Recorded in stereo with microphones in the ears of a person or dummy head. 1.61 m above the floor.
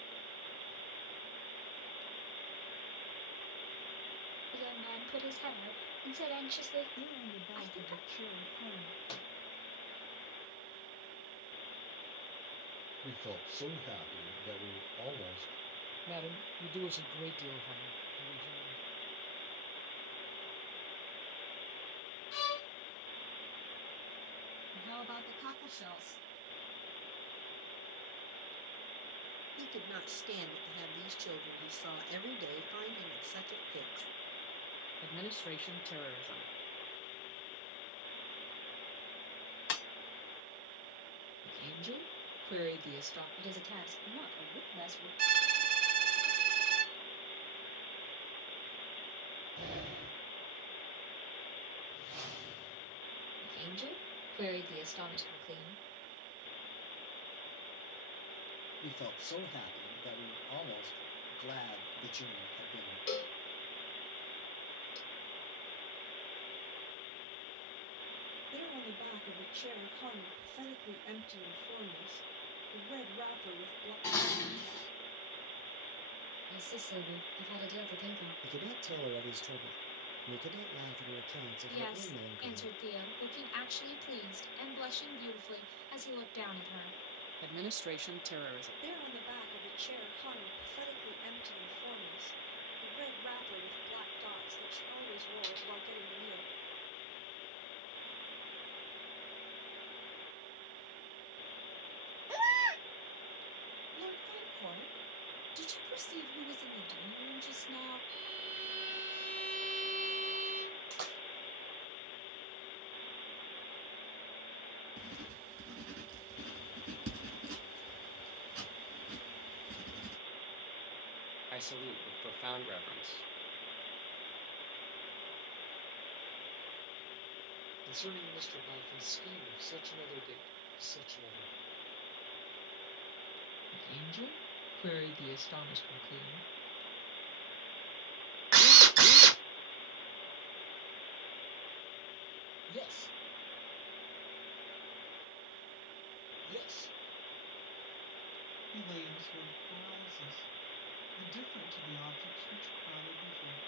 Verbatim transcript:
Young man put his head out and said anxiously, "Where on the back of the chair from?" We felt so happy that we were almost... "Madam, you do us a great deal of honor," he rejoined. "And how about the cockle shells?" He could not stand it to have these children he saw every day find him in such a fix. Administration terrorism. "The angel?" queried the astonished. "It is a task not a whit less work." "The angel?" queried the astonished McLean. We felt so happy that we were almost glad the journey had been... There on the back of the chair hung, pathetically empty and formless, a red wrapper with black... "Yes, sis, Sylvie. I've had a deal to think of." We could not tell her of his trouble. We could not laugh at her accounts of yes, her own melancholy. Yes, answered Theo, looking actually pleased and blushing beautifully as he looked down at her. Administration terrorism. There on the back of the chair hung, pathetically empty and formless, a red wrapper with black dots that she always wore while getting the meal. Lord Fauntcourt, did you perceive who was in the dining room just now?" I salute with profound reverence. Concerning Mister Baffin's scheme of such another date, such another. "The angel?" queried the astonished McLean. "Yes. Yes." He lay in a sort of paralysis, indifferent to the objects which crowded before him.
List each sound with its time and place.
4.5 s a woman speaking: 75° right (ahead or behind), 1.4 m
7.0 s a woman speaking: 60° left (ahead or behind), 0.7 m
9.1 s a microwave: 25° left (ahead or behind), 0.9 m
13.0 s a man speaking: 10° right (ahead or behind), 1.0 m
16.1 s a man speaking: 15° right (ahead or behind), 0.5 m
22.3 s a violin: 60° left (ahead or behind), 0.9 m
24.7 s a woman speaking: 70° right (ahead or behind), 1.6 m
29.6 s a woman speaking: 75° right (ahead or behind), 1.1 m
35.0 s a woman speaking: 10° left (ahead or behind), 0.7 m
39.7 s breaking glass: 50° left (ahead or behind), 1.0 m
41.4 s a woman speaking: 75° right (ahead or behind), 3 m
43.4 s a woman speaking: 20° right (ahead or behind), 1.8 m
45.2 s a violin: 50° right (ahead or behind), 0.5 m
49.6 s breathing: 45° right (ahead or behind), 3.5 m
51.9 s a whoosh: 35° right (ahead or behind), 3 m
53.4 s a woman speaking: 30° right (ahead or behind), 2.5 m
58.8 s a man speaking: 45° left (ahead or behind), 0.9 m
63.1 s a cowbell: 30° left (ahead or behind), 0.8 m
68.5 s a woman speaking: 35° right (ahead or behind), 2.5 m
74.0 s dishes clattering: 15° left (ahead or behind), 1.1 m
76.5 s a woman speaking: 75° right (ahead or behind), 1.9 m
78.4 s a man speaking: 55° right (ahead or behind), 0.7 m
81.7 s a woman speaking: 75° left (ahead or behind), 1.5 m
87.4 s a woman speaking: 60° right (ahead or behind), 0.5 m
88.8 s a woman speaking: 40° right (ahead or behind), 3.5 m
95.4 s a dropped coin: 30° right (ahead or behind), 1.1 m
102.3 s a baby crying: 10° right (ahead or behind), 0.6 m
104.0 s a woman speaking: 65° right (ahead or behind), 2.5 m
108.1 s a violin: 50° right (ahead or behind), 3.5 m
110.9 s a splash: 55° right (ahead or behind), 0.8 m
115.0 s writing: 65° right (ahead or behind), 1.8 m
121.5 s a man speaking: 10° right (ahead or behind), 1.2 m
127.9 s a man speaking: 25° right (ahead or behind), 1.9 m
133.7 s a woman speaking: 65° left (ahead or behind), 1.5 m
138.5 s a drill: 75° right (ahead or behind), 0.9 m
142.7 s a man speaking: 30° left (ahead or behind), 1.0 m
146.4 s a man speaking: 65° right (ahead or behind), 3 m
148.7 s a woman speaking: 40° left (ahead or behind), 1.7 m